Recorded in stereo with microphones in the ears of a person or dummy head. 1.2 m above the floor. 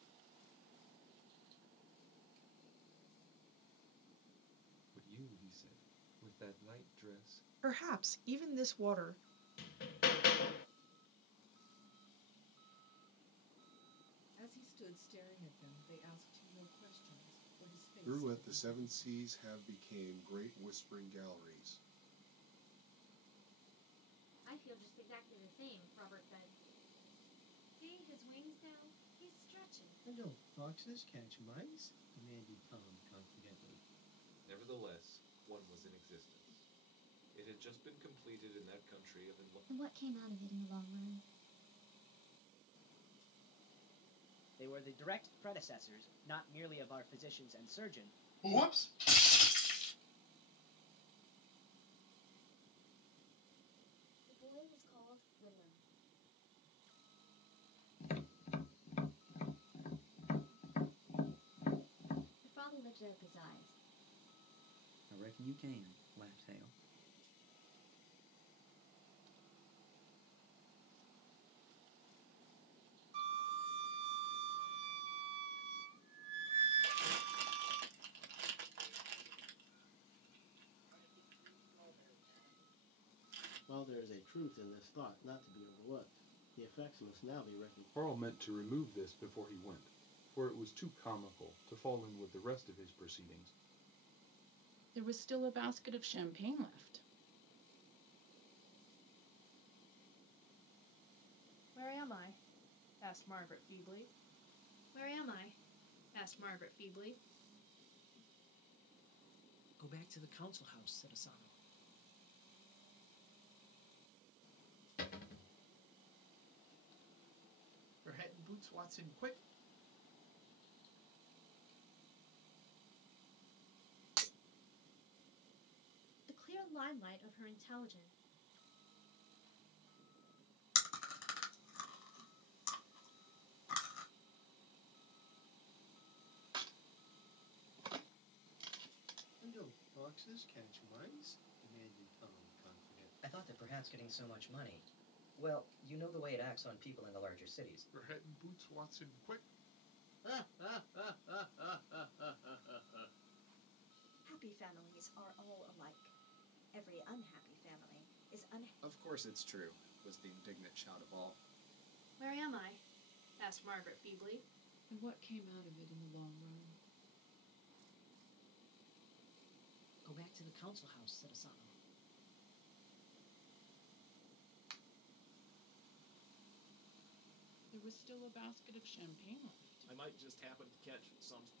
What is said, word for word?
But you, he said, with that night dress... Perhaps even this water... As he stood staring at them, they asked him no questions, for his face... Through it the seven seas have became great whispering galleries. I feel just exactly the same, Robert said. See his wings now? He's stretching. I know foxes catch mice, demanded Tom confidently. Nevertheless, one was in existence. It had just been completed in that country of... Enlo- and what came out of it in the long run? They were the direct predecessors, not merely of our physicians and surgeons. Whoops! The boy was called William. The father lifted up his eyes. I reckon you can, laughed Hale. While there is a truth in this thought not to be overlooked, the effects must now be recognized. Carl meant to remove this before he went, for it was too comical to fall in with the rest of his proceedings. There was still a basket of champagne left. Where am I? Asked Margaret feebly. Where am I? Asked Margaret feebly. Go back to the council house, said Asano. Your hat and boots, Watson, quick! The clear limelight of her intelligence. And do foxes catch mice? Demanded Tom confidently. I thought that perhaps getting so much money... Well, you know the way it acts on people in the larger cities. Your hat and boots, Watson, quick! Happy families are all alike. Every unhappy family is unhappy. Of course it's true, was the indignant shout of all. Where am I? Asked Margaret feebly. And what came out of it in the long run? Go back to the council house, said Asano. There was still a basket of champagne left. I might just happen to catch some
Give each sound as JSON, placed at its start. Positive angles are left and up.
{"t": 4.9, "sound": "a man speaking", "side_deg": -20, "distance_m": 0.8}
{"t": 7.6, "sound": "a woman speaking", "side_deg": -70, "distance_m": 0.7}
{"t": 9.6, "sound": "hammering", "side_deg": 55, "distance_m": 0.5}
{"t": 14.4, "sound": "a woman speaking", "side_deg": 40, "distance_m": 2.0}
{"t": 18.1, "sound": "a man speaking", "side_deg": -70, "distance_m": 1.0}
{"t": 24.4, "sound": "a woman speaking", "side_deg": 70, "distance_m": 0.8}
{"t": 27.8, "sound": "a woman speaking", "side_deg": 70, "distance_m": 2.5}
{"t": 30.1, "sound": "a man speaking", "side_deg": 45, "distance_m": 2.5}
{"t": 34.5, "sound": "a man speaking", "side_deg": -55, "distance_m": 1.5}
{"t": 39.7, "sound": "a woman speaking", "side_deg": -60, "distance_m": 1.4}
{"t": 44.6, "sound": "a man speaking", "side_deg": 15, "distance_m": 0.6}
{"t": 48.4, "sound": "breaking glass", "side_deg": 50, "distance_m": 2.5}
{"t": 54.3, "sound": "a woman speaking", "side_deg": 55, "distance_m": 2.5}
{"t": 58.0, "sound": "tapping", "side_deg": 40, "distance_m": 0.6}
{"t": 62.4, "sound": "a woman speaking", "side_deg": 60, "distance_m": 1.2}
{"t": 65.1, "sound": "a man speaking", "side_deg": -50, "distance_m": 0.7}
{"t": 73.1, "sound": "a flute", "side_deg": -35, "distance_m": 0.5}
{"t": 76.8, "sound": "crumpling", "side_deg": -60, "distance_m": 1.0}
{"t": 83.7, "sound": "a man speaking", "side_deg": 80, "distance_m": 0.7}
{"t": 88.0, "sound": "a man speaking", "side_deg": 0, "distance_m": 0.6}
{"t": 95.0, "sound": "a woman speaking", "side_deg": -70, "distance_m": 0.9}
{"t": 101.8, "sound": "a woman speaking", "side_deg": 15, "distance_m": 0.8}
{"t": 104.9, "sound": "a woman speaking", "side_deg": 45, "distance_m": 0.9}
{"t": 109.8, "sound": "a man speaking", "side_deg": 40, "distance_m": 0.8}
{"t": 115.0, "sound": "a cupboard door", "side_deg": 40, "distance_m": 0.8}
{"t": 118.0, "sound": "a man speaking", "side_deg": -70, "distance_m": 1.2}
{"t": 124.2, "sound": "breaking glass", "side_deg": -70, "distance_m": 1.1}
{"t": 126.3, "sound": "a woman speaking", "side_deg": 40, "distance_m": 1.2}
{"t": 130.8, "sound": "chewing", "side_deg": 75, "distance_m": 1.3}
{"t": 136.5, "sound": "a crack", "side_deg": -25, "distance_m": 0.5}
{"t": 139.4, "sound": "a man speaking", "side_deg": 50, "distance_m": 2.0}
{"t": 143.2, "sound": "a man speaking", "side_deg": 45, "distance_m": 2.0}
{"t": 147.9, "sound": "a man speaking", "side_deg": 65, "distance_m": 0.8}
{"t": 150.2, "sound": "laughter", "side_deg": 80, "distance_m": 1.8}
{"t": 154.2, "sound": "a woman speaking", "side_deg": 55, "distance_m": 1.4}
{"t": 158.8, "sound": "a man speaking", "side_deg": -70, "distance_m": 1.1}
{"t": 162.2, "sound": "a woman speaking", "side_deg": -70, "distance_m": 1.7}
{"t": 164.9, "sound": "a woman speaking", "side_deg": 45, "distance_m": 1.4}
{"t": 170.1, "sound": "a man speaking", "side_deg": 25, "distance_m": 1.2}
{"t": 174.7, "sound": "a finger snap", "side_deg": -25, "distance_m": 0.7}
{"t": 177.7, "sound": "a woman speaking", "side_deg": 30, "distance_m": 0.7}
{"t": 179.9, "sound": "a man speaking", "side_deg": -5, "distance_m": 0.7}